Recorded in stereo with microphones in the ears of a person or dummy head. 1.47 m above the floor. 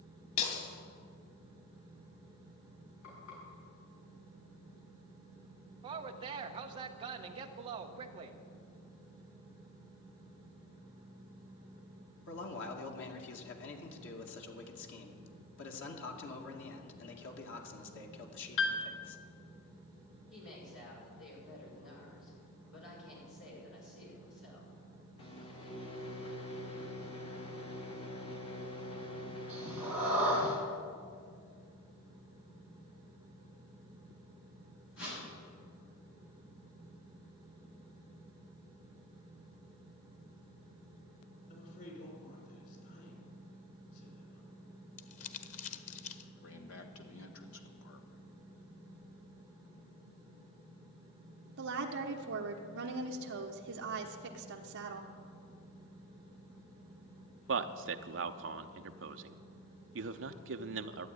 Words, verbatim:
Forward there! How's that gun? And get below, quickly. For a long while, the old man refused to have anything to do with such a wicked scheme, but his son talked him over in the end, and they killed the oxen as they had killed the sheep and the pigs. He makes out that they are better than ours, but I can't say that I see it myself. The lad darted forward, running on his toes, his eyes fixed on the saddle. But, said Glaucon, interposing, you have not given them a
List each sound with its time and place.
0.4 s breaking glass: 40° left (ahead or behind), 3 m
3.0 s frying: 65° left (ahead or behind), 7 m
5.8 s a woman speaking: 20° right (ahead or behind), 0.7 m
12.3 s a man speaking: 70° left (ahead or behind), 2.5 m
18.6 s a piano: 75° left (ahead or behind), 1.7 m
20.3 s a woman speaking: 75° left (ahead or behind), 5.5 m
25.2 s a microwave: 35° left (ahead or behind), 1.6 m
29.5 s a cat meowing: centre (ahead or behind), 4 m
35.0 s a whoosh: 70° left (ahead or behind), 6.5 m
41.5 s a man speaking: 50° left (ahead or behind), 6 m
45.0 s crumpling: 35° left (ahead or behind), 1.4 m
46.4 s a man speaking: 75° left (ahead or behind), 1.4 m
51.6 s a woman speaking: 65° right (ahead or behind), 1.0 m
57.5 s a man speaking: 60° right (ahead or behind), 0.6 m